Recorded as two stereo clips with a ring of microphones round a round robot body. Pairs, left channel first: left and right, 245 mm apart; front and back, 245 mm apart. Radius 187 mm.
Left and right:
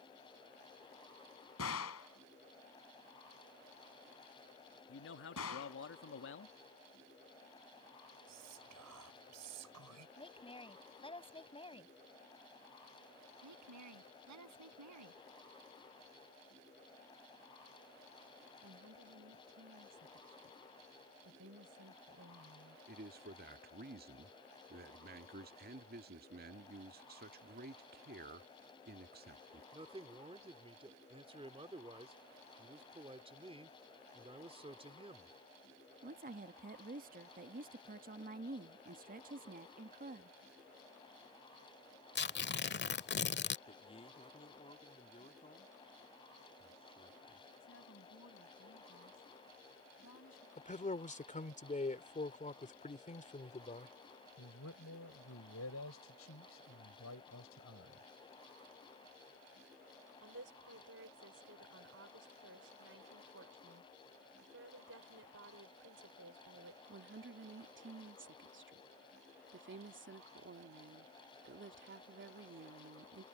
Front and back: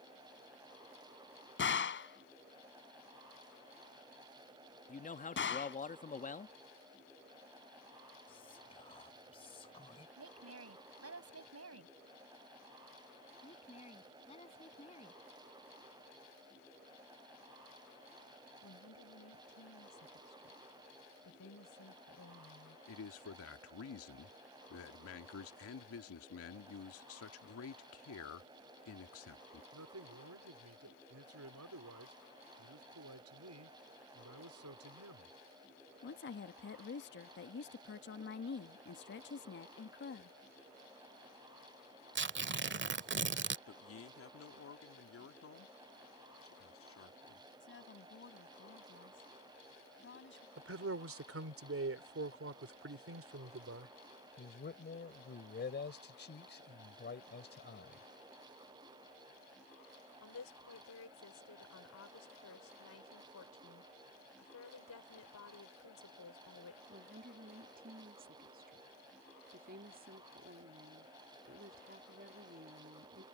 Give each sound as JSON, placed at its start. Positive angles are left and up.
{"t": 1.6, "sound": "a gunshot", "azimuth_deg": 40}
{"t": 4.9, "sound": "a man speaking", "azimuth_deg": 60}
{"t": 8.3, "sound": "whispering", "azimuth_deg": -75}
{"t": 10.2, "sound": "a woman speaking", "azimuth_deg": 160}
{"t": 13.4, "sound": "a woman speaking", "azimuth_deg": -75}
{"t": 18.6, "sound": "a woman speaking", "azimuth_deg": -40}
{"t": 22.9, "sound": "a man speaking", "azimuth_deg": -35}
{"t": 29.7, "sound": "a man speaking", "azimuth_deg": -155}
{"t": 36.0, "sound": "a woman speaking", "azimuth_deg": -40}
{"t": 42.1, "sound": "tearing paper", "azimuth_deg": 135}
{"t": 43.7, "sound": "a man speaking", "azimuth_deg": 20}
{"t": 47.6, "sound": "a woman speaking", "azimuth_deg": 40}
{"t": 50.6, "sound": "a man speaking", "azimuth_deg": 150}
{"t": 54.4, "sound": "a man speaking", "azimuth_deg": 45}
{"t": 60.2, "sound": "a woman speaking", "azimuth_deg": -40}
{"t": 66.9, "sound": "a woman speaking", "azimuth_deg": -125}